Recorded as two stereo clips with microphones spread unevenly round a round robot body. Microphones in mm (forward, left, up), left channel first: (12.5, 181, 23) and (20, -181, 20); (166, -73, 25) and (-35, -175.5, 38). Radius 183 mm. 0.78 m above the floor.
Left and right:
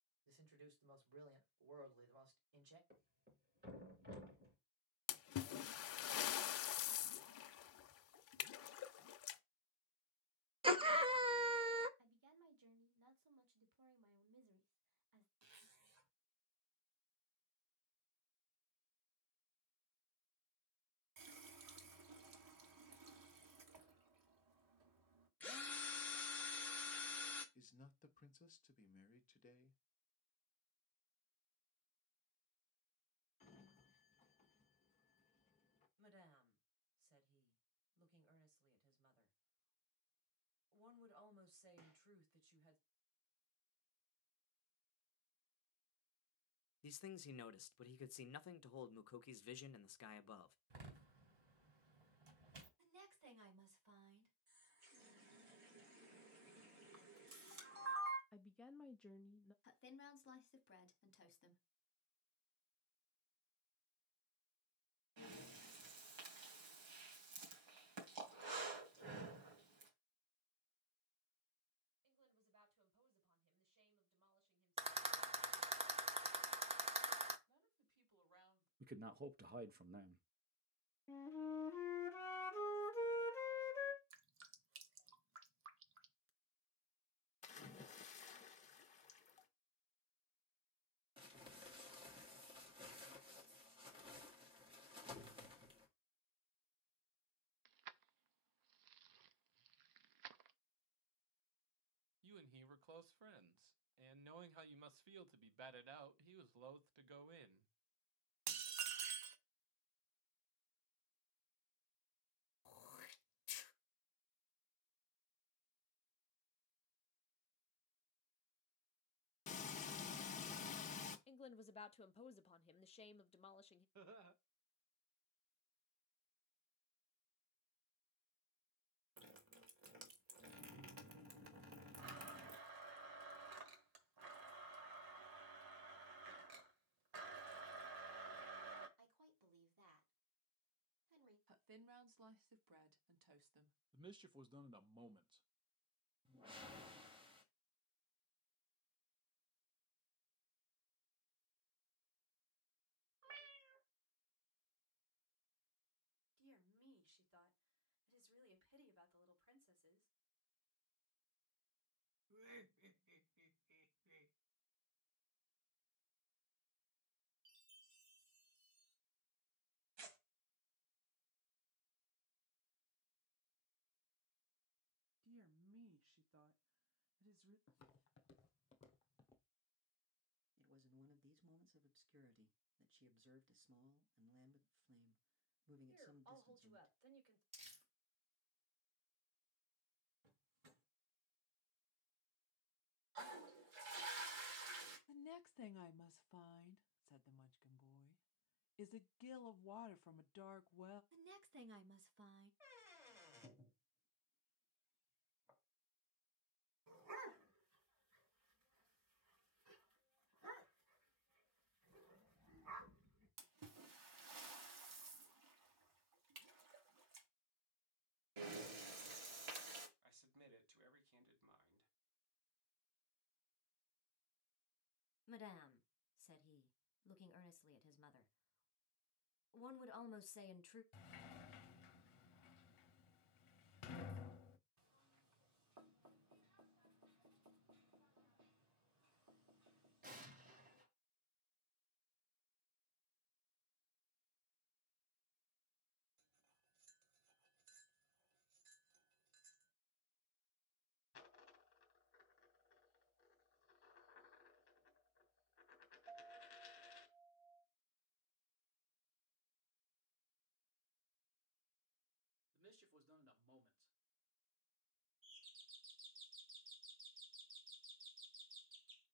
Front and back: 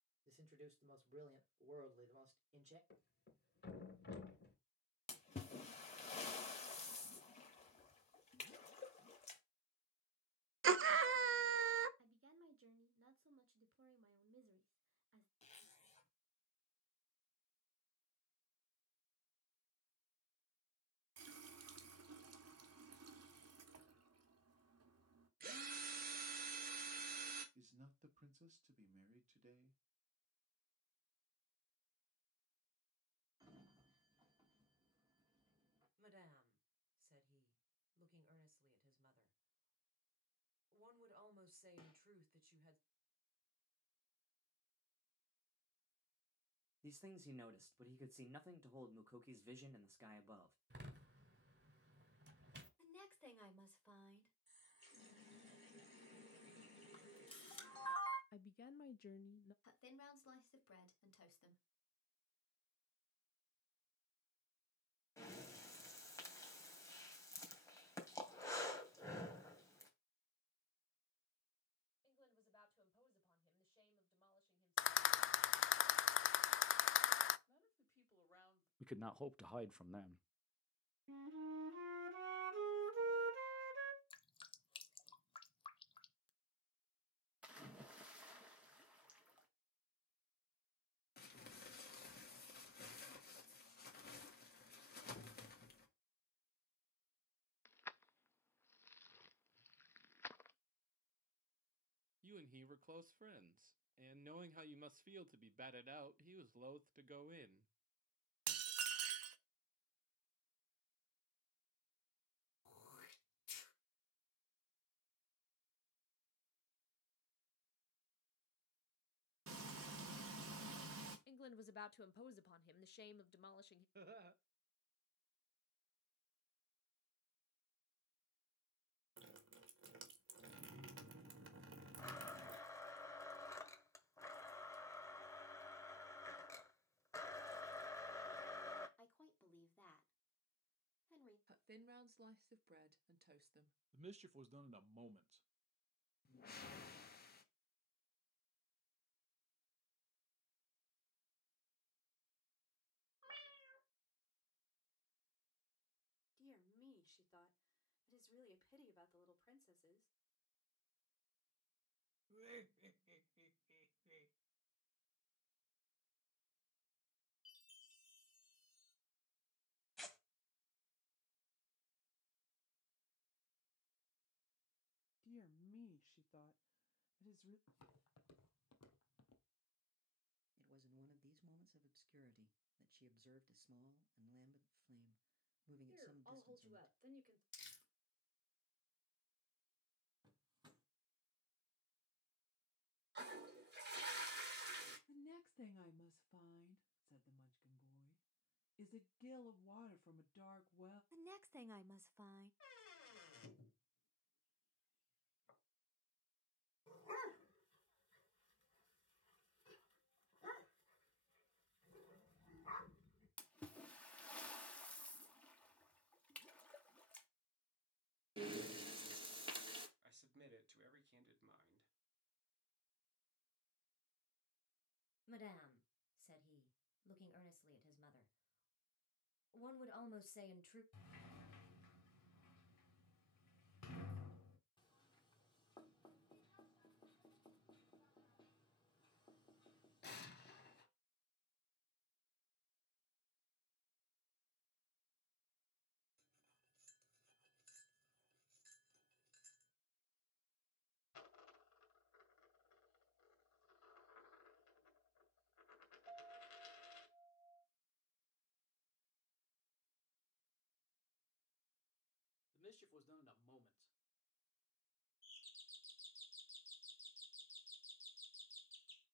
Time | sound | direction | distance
0.3 | a man speaking | 90° right | 3 m
2.9 | a thud | 20° right | 2.5 m
5.1 | a splash | 80° left | 0.5 m
10.6 | a scream | 160° right | 0.6 m
12.0 | a woman speaking | 125° right | 1.4 m
15.4 | a zipper | 35° right | 1.4 m
21.2 | a running tap | 135° right | 1.1 m
25.4 | a drill | 175° left | 1.0 m
27.6 | a man speaking | 155° left | 0.9 m
33.4 | a sliding door | 145° left | 1.1 m
36.0 | a woman speaking | 100° right | 3 m
41.8 | a gunshot | 40° right | 3 m
46.8 | a man speaking | 125° left | 0.7 m
50.7 | a door slam | 105° right | 2.5 m
52.8 | a woman speaking | 55° right | 3.5 m
54.5 | a running tap | 90° right | 3.5 m
56.9 | a camera shutter | 40° right | 3.5 m
58.3 | a woman speaking | 5° left | 0.5 m
59.6 | a woman speaking | 30° left | 1.7 m
65.2 | breathing | 50° right | 2.5 m
72.0 | a woman speaking | 45° right | 4 m
74.8 | a rattle | 15° right | 0.5 m
77.5 | a woman speaking | 50° right | 3.5 m
78.8 | a man speaking | 65° right | 0.6 m
81.1 | a flute | 175° left | 0.7 m
84.1 | dripping | 40° right | 0.7 m
87.4 | a splash | 120° left | 1.0 m
91.2 | crumpling | 15° right | 1.9 m
97.7 | keys jangling | 55° right | 0.5 m
102.2 | a man speaking | 95° right | 0.9 m
108.5 | dishes clattering | 135° right | 0.6 m
112.7 | throat clearing | 55° left | 0.9 m
119.5 | frying | 160° left | 0.6 m
121.3 | a woman speaking | 20° left | 0.7 m
124.0 | laughter | 115° right | 0.9 m
129.2 | dripping | 140° right | 1.4 m
132.0 | a blender | 50° right | 1.4 m
139.0 | a woman speaking | 55° right | 2 m
141.5 | a woman speaking | 110° right | 1.2 m
143.9 | a man speaking | 145° right | 0.6 m
146.2 | a whoosh | 15° right | 1.2 m
153.2 | a cat meowing | 80° right | 2.5 m
156.4 | a woman speaking | 45° right | 3.5 m
162.3 | laughter | 95° right | 1.4 m
167.4 | a chime | 65° right | 2.5 m
170.0 | tearing paper | 65° right | 1.6 m
175.2 | a woman speaking | 35° right | 1.0 m
177.7 | footsteps | 40° left | 1.8 m
180.6 | a man speaking | 125° right | 1.1 m
185.9 | a woman speaking | 95° right | 2.5 m
187.5 | crumpling | 15° right | 2 m
190.2 | a drawer | 80° right | 2.5 m
193.2 | a toilet flushing | 105° right | 2.0 m
195.1 | a woman speaking | 75° left | 0.6 m
201.1 | a woman speaking | 75° right | 0.8 m
202.6 | a squeak | 5° right | 1.6 m
206.9 | a dog barking | 40° right | 3.5 m
213.4 | a splash | 55° right | 1.6 m
218.4 | breathing | 85° right | 3 m
220.0 | a man speaking | 110° right | 2 m
225.3 | a woman speaking | 60° left | 1.3 m
230.9 | a sliding door | 60° left | 0.9 m
234.8 | knocking | 45° right | 2.5 m
240.0 | an explosion | 20° right | 1.4 m
246.2 | cutlery clinking | 100° right | 2 m
251.1 | a dropped coin | 30° left | 1.6 m
256.1 | a piano | 70° right | 3 m
262.5 | a man speaking | 35° right | 3 m
265.2 | a doorbell | 50° right | 4 m